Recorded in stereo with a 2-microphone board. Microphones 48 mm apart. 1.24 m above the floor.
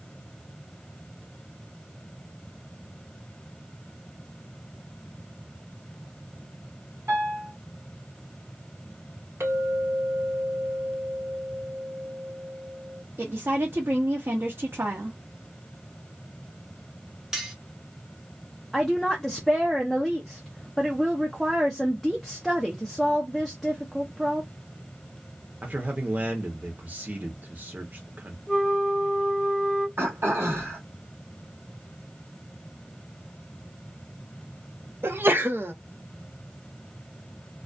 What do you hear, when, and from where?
7.1 s a piano: 60° right (ahead or behind), 1.2 m
9.4 s a clink: 65° right (ahead or behind), 1.5 m
13.2 s a woman speaking: 55° right (ahead or behind), 0.6 m
17.3 s cutlery clinking: 15° right (ahead or behind), 0.8 m
18.7 s a woman speaking: 5° right (ahead or behind), 0.6 m
25.6 s a man speaking: 35° right (ahead or behind), 0.7 m
28.5 s a flute: 5° left (ahead or behind), 0.6 m
30.0 s throat clearing: 60° right (ahead or behind), 1.1 m
35.0 s a sneeze: 50° right (ahead or behind), 0.7 m